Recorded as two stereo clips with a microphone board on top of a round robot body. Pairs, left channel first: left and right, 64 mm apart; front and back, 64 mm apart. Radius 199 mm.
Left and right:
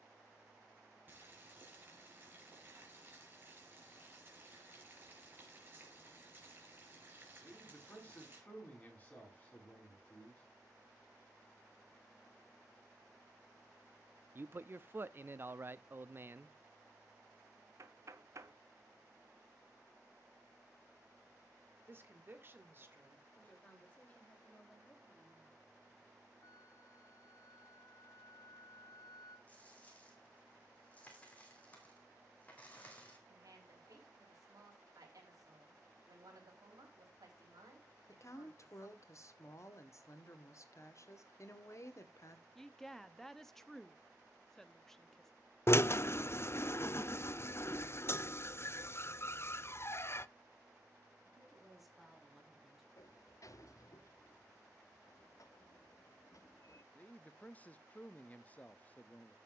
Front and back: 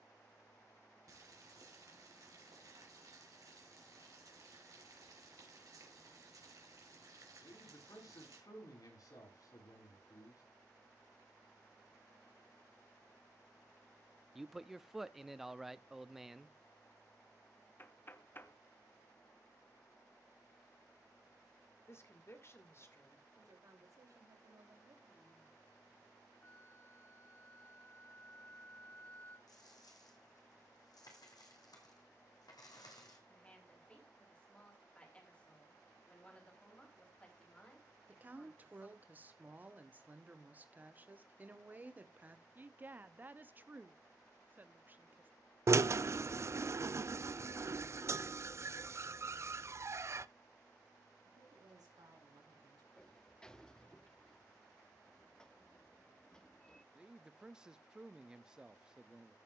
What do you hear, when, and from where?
1.1 s boiling: 150° right, 4 m
7.4 s a man speaking: 20° left, 4.5 m
14.3 s a man speaking: 100° right, 0.8 m
17.8 s knocking: 55° right, 1.1 m
21.9 s a woman speaking: 40° right, 2.5 m
23.3 s a woman speaking: 155° left, 4 m
26.4 s a flute: 60° left, 1.5 m
29.5 s a dropped coin: 20° left, 1.8 m
33.3 s a woman speaking: 70° right, 4 m
38.1 s a woman speaking: 120° left, 1.8 m
42.5 s a woman speaking: 170° left, 1.1 m
45.7 s a drill: 140° left, 0.6 m
51.2 s a woman speaking: straight behind, 4.5 m
53.0 s a sliding door: 75° left, 0.9 m
57.0 s a man speaking: 115° left, 1.0 m